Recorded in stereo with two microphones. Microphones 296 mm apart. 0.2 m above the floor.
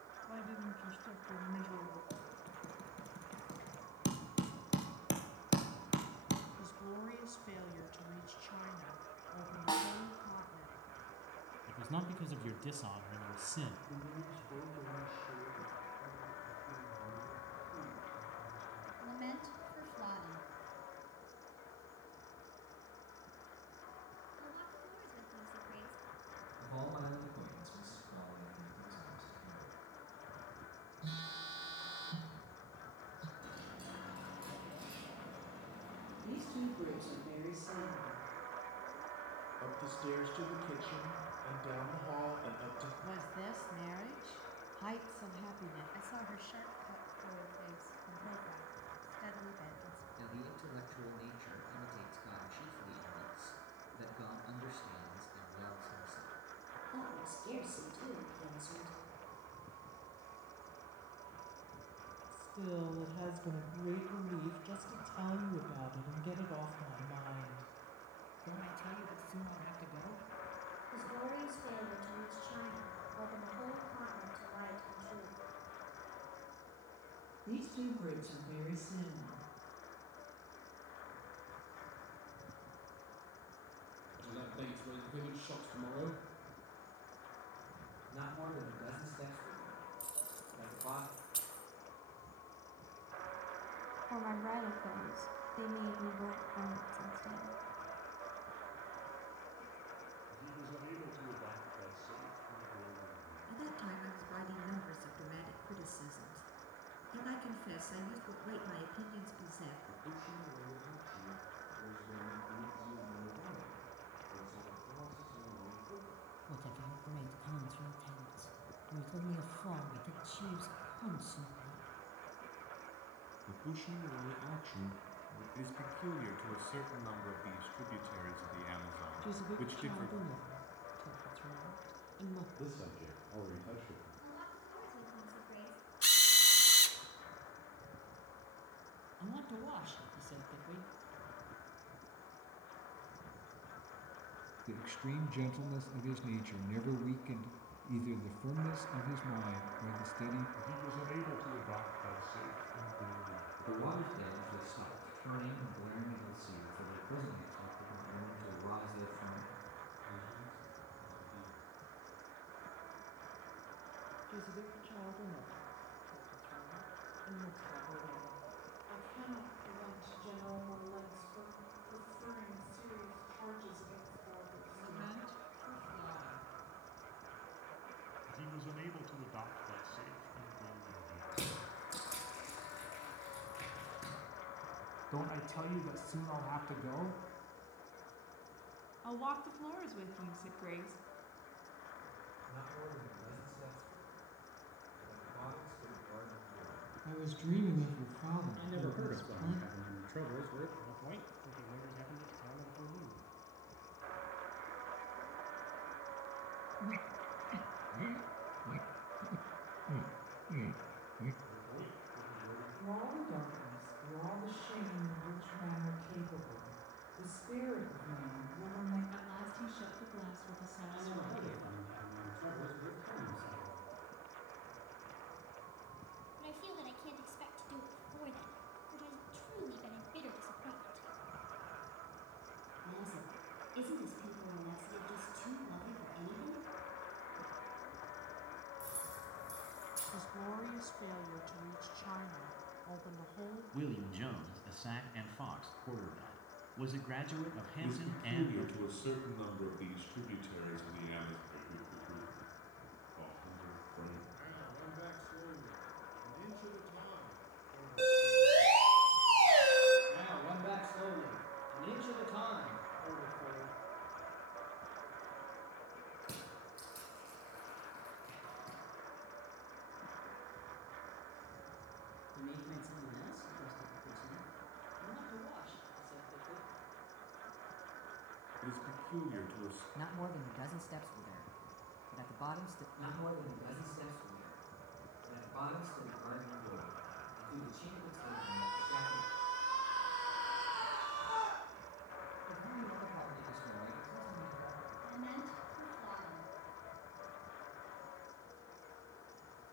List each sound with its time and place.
0.3 s a woman speaking: 5° right (ahead or behind), 1.1 m
2.1 s typing on a keyboard: 40° left (ahead or behind), 1.5 m
6.6 s a woman speaking: 30° left (ahead or behind), 1.4 m
9.7 s a snare drum: 15° left (ahead or behind), 1.7 m
11.7 s a man speaking: 25° right (ahead or behind), 1.1 m
13.9 s a man speaking: 5° left (ahead or behind), 5.5 m
19.0 s a woman speaking: 30° right (ahead or behind), 1.7 m
24.4 s a woman speaking: 30° right (ahead or behind), 2 m
26.6 s a man speaking: 75° left (ahead or behind), 6 m
31.0 s a phone buzzing: 70° right (ahead or behind), 1.9 m
33.4 s a dropped coin: 15° right (ahead or behind), 5.5 m
36.2 s a woman speaking: 25° right (ahead or behind), 7.5 m
39.6 s a man speaking: 15° right (ahead or behind), 5 m
43.0 s a woman speaking: 5° left (ahead or behind), 1.4 m
45.9 s a woman speaking: 30° left (ahead or behind), 1.1 m
50.2 s a man speaking: 60° right (ahead or behind), 3.5 m
56.9 s a woman speaking: 15° right (ahead or behind), 6.5 m
62.3 s a woman speaking: 15° right (ahead or behind), 3.5 m
68.5 s a man speaking: 30° left (ahead or behind), 1.7 m
70.9 s a woman speaking: 15° right (ahead or behind), 4.5 m
77.5 s a woman speaking: 10° right (ahead or behind), 8.5 m
84.2 s a man speaking: 25° right (ahead or behind), 5.5 m
88.1 s a man speaking: 15° right (ahead or behind), 8 m
90.0 s keys jangling: 15° left (ahead or behind), 1.1 m
94.1 s a woman speaking: 10° right (ahead or behind), 1.3 m
100.3 s a man speaking: 10° right (ahead or behind), 4.5 m
103.5 s a woman speaking: 45° right (ahead or behind), 2 m
109.9 s a man speaking: 10° right (ahead or behind), 4.5 m
116.5 s a woman speaking: 20° left (ahead or behind), 1.4 m
123.5 s a man speaking: 25° right (ahead or behind), 1.3 m
125.5 s a man speaking: 5° left (ahead or behind), 1.6 m
129.2 s a woman speaking: 20° left (ahead or behind), 1.6 m
132.6 s a man speaking: centre (ahead or behind), 4 m
134.2 s a woman speaking: 50° left (ahead or behind), 3.5 m
136.0 s a drill: 50° left (ahead or behind), 0.7 m
139.2 s a man speaking: 25° right (ahead or behind), 1.7 m
144.7 s a man speaking: 30° right (ahead or behind), 1.2 m
150.6 s a man speaking: 5° right (ahead or behind), 1.7 m
153.6 s a man speaking: 65° left (ahead or behind), 3.5 m
160.1 s a man speaking: 70° right (ahead or behind), 6 m
164.3 s a woman speaking: 5° right (ahead or behind), 3 m
168.9 s a woman speaking: 25° right (ahead or behind), 7.5 m
174.8 s a woman speaking: 50° right (ahead or behind), 2.5 m
178.3 s a man speaking: 5° right (ahead or behind), 1.4 m
181.3 s crushing: 10° right (ahead or behind), 7.5 m
185.1 s a man speaking: 10° left (ahead or behind), 1.9 m
189.0 s a woman speaking: 5° left (ahead or behind), 1.8 m
192.5 s a man speaking: 25° right (ahead or behind), 7.5 m
197.1 s a woman speaking: 25° right (ahead or behind), 1.4 m
198.6 s a man speaking: 35° right (ahead or behind), 2.5 m
200.8 s a man speaking: 30° left (ahead or behind), 1.4 m
206.8 s a squeak: 35° right (ahead or behind), 0.8 m
211.4 s a man speaking: 70° right (ahead or behind), 7 m
212.8 s a woman speaking: 20° right (ahead or behind), 8 m
219.1 s a woman speaking: centre (ahead or behind), 1.9 m
220.9 s a man speaking: 70° right (ahead or behind), 7.5 m
226.4 s a woman speaking: 20° left (ahead or behind), 1.6 m
232.8 s a woman speaking: 70° right (ahead or behind), 4 m
238.8 s keys jangling: 10° right (ahead or behind), 7 m
240.1 s a woman speaking: 15° left (ahead or behind), 1.2 m
243.7 s a man speaking: 5° right (ahead or behind), 1.7 m
247.8 s a man speaking: 75° left (ahead or behind), 3.5 m
251.5 s a man speaking: 55° right (ahead or behind), 6 m
254.3 s a man speaking: 35° left (ahead or behind), 3 m
258.0 s a siren: 60° right (ahead or behind), 4.5 m; by 260.0 s 50° right (ahead or behind), 2.5 m
260.1 s a man speaking: 20° right (ahead or behind), 6.5 m
266.2 s crushing: 30° right (ahead or behind), 6.5 m
272.4 s a woman speaking: 30° left (ahead or behind), 3 m
275.0 s a man speaking: 5° right (ahead or behind), 7 m
278.6 s a man speaking: 5° right (ahead or behind), 2 m
279.9 s a man speaking: 10° left (ahead or behind), 1.0 m
282.9 s a man speaking: 75° right (ahead or behind), 7.5 m
288.2 s a shout: 20° left (ahead or behind), 5 m
292.5 s a man speaking: 65° left (ahead or behind), 5 m
295.0 s a woman speaking: 75° right (ahead or behind), 6 m